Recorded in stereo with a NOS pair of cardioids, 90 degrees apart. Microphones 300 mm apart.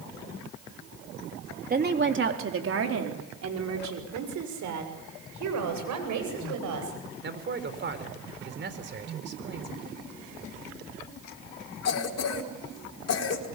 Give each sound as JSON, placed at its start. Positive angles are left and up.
{"t": 1.7, "sound": "a woman speaking", "azimuth_deg": -30, "distance_m": 3.5}
{"t": 7.2, "sound": "a man speaking", "azimuth_deg": -40, "distance_m": 4.5}
{"t": 11.8, "sound": "a cough", "azimuth_deg": 55, "distance_m": 5.0}